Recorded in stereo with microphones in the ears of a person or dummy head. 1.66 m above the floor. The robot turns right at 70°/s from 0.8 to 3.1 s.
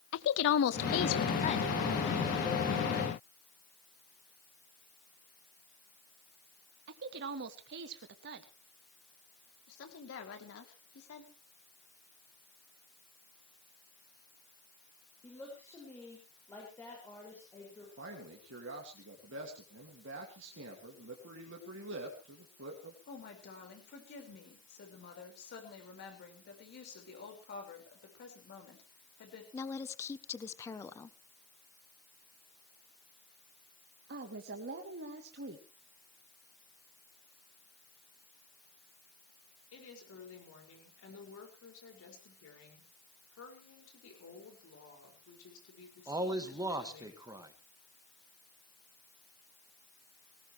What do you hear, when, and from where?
0.1 s a woman speaking: 90° left, 0.7 m; by 1.6 s 150° left, 0.7 m
6.9 s a woman speaking: 60° right (ahead or behind), 1.0 m
9.7 s a woman speaking: 75° left (ahead or behind), 3 m
15.2 s a woman speaking: 15° left (ahead or behind), 6 m
18.0 s a man speaking: 70° right (ahead or behind), 2.5 m
23.1 s a woman speaking: 65° left (ahead or behind), 5 m
29.5 s a woman speaking: 15° left (ahead or behind), 0.9 m
34.1 s a woman speaking: 60° right (ahead or behind), 1.3 m
39.7 s a woman speaking: 85° left, 6 m
46.1 s a man speaking: 25° right (ahead or behind), 1.9 m